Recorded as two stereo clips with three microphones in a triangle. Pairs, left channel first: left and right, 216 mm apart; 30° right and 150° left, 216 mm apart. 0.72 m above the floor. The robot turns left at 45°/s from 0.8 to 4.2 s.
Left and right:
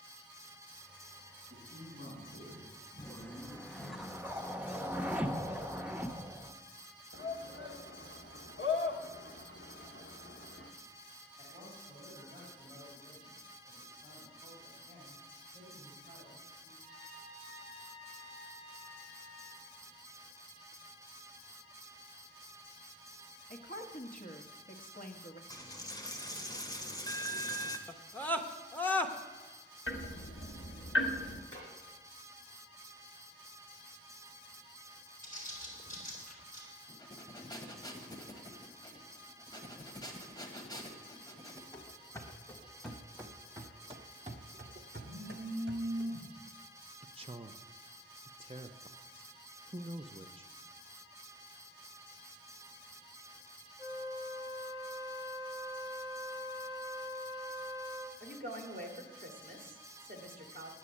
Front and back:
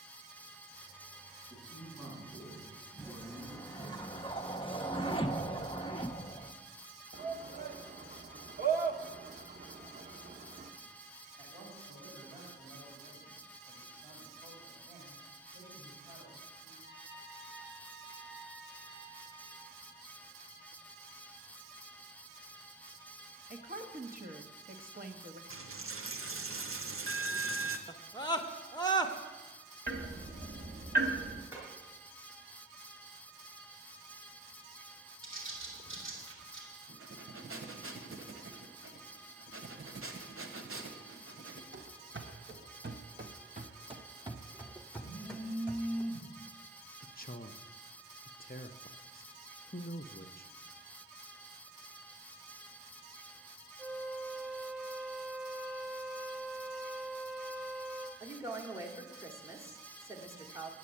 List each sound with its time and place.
1.5 s a man speaking: 75° right, 6.5 m; by 4.0 s 170° left, 6.5 m
3.0 s a whoosh: 40° left, 0.7 m; by 6.5 s 15° right, 0.7 m
7.1 s a shout: 110° left, 1.3 m
11.4 s a man speaking: 155° right, 3.5 m
16.8 s a trumpet: straight behind, 5 m
23.5 s a woman speaking: 120° left, 1.2 m
25.5 s a dropped coin: 160° left, 0.9 m
27.9 s a scream: 15° left, 0.8 m
29.9 s ticking: 105° left, 1.2 m
31.5 s a snare drum: 130° right, 3.5 m
35.2 s a bird: 140° left, 3 m
36.9 s breathing: 160° left, 1.4 m
41.7 s running footsteps: 160° left, 1.6 m; by 46.0 s 110° right, 1.7 m
45.0 s a phone buzzing: 170° right, 2 m
47.0 s a man speaking: 35° right, 0.6 m
53.8 s a flute: 135° right, 0.9 m
58.2 s a woman speaking: 135° right, 2.0 m